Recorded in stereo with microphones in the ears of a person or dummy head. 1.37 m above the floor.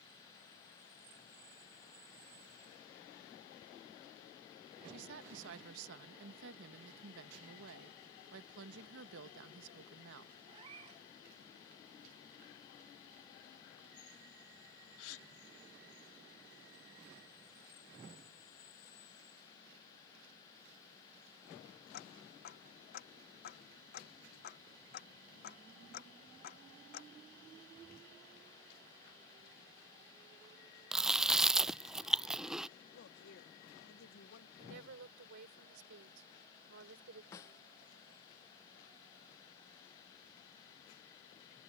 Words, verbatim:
She sat beside her son and fed him in the conventional way, by plunging her bill down his open mouth.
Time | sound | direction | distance
4.9 | a woman speaking | 70° right (ahead or behind) | ?
10.5 | a cat meowing | 30° right (ahead or behind) | ?
15.0 | a gasp | 80° left | ?
21.9 | ticking | 50° left (ahead or behind) | ?
30.9 | chewing | 5° right (ahead or behind) | ?
32.9 | a woman speaking | 60° left (ahead or behind) | ?
34.6 | a woman speaking | 65° right (ahead or behind) | ?
37.3 | a snare drum | 15° left (ahead or behind) | ?